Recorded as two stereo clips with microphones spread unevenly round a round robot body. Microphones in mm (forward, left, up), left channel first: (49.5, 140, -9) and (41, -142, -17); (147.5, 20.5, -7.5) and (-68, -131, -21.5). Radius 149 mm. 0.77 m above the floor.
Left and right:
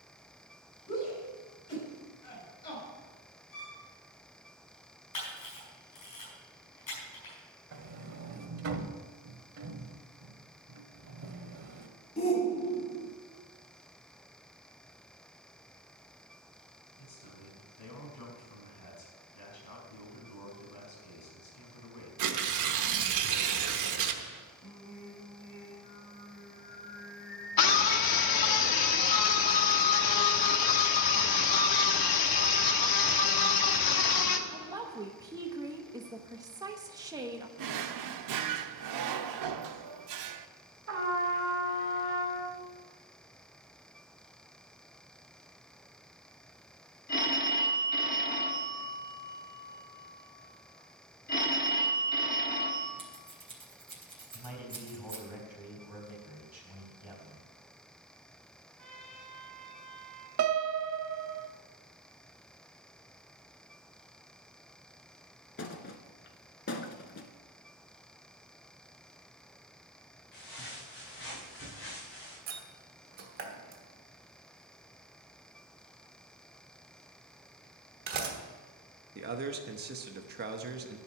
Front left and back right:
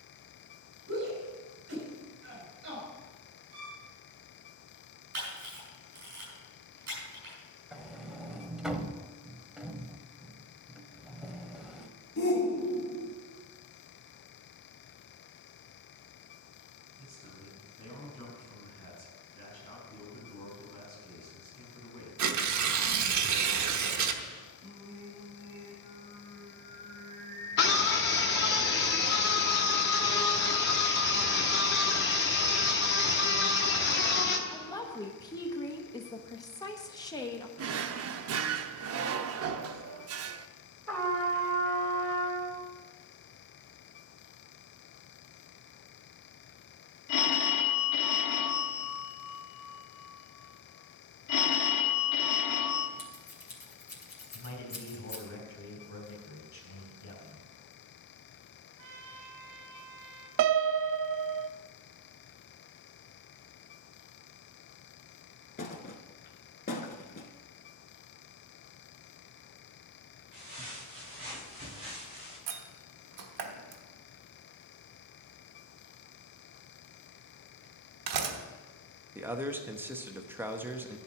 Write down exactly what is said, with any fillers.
The precise shade of might indeed hold a rectory or a vicarage when you get one. The others consisted of trousers and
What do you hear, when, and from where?
0.9 s a shout: 160° left, 4.5 m
3.5 s a violin: 140° left, 5.5 m
5.1 s a camera shutter: 160° left, 5 m
7.7 s a sliding door: 55° right, 1.0 m
12.2 s a shout: 35° left, 0.9 m
17.0 s a man speaking: 115° left, 5 m
22.2 s tearing paper: 125° right, 1.0 m
24.6 s singing: 145° left, 4 m
27.6 s a scream: 95° left, 1.1 m
34.5 s a woman speaking: 30° right, 0.9 m
37.6 s a drawer: 110° right, 0.6 m
40.9 s a trumpet: 50° right, 2.5 m
47.1 s a phone ringing: 30° left, 1.1 m
53.0 s scissors: 20° right, 3 m
54.3 s a man speaking: 5° right, 4.5 m
58.8 s a trumpet: 175° left, 2 m
60.4 s a piano: 140° right, 0.5 m
65.6 s a thud: 70° left, 0.9 m
70.3 s footsteps: 145° left, 5 m; by 72.4 s 140° left, 6.5 m
72.5 s a door slam: 155° right, 1.1 m
79.2 s a man speaking: 70° right, 0.9 m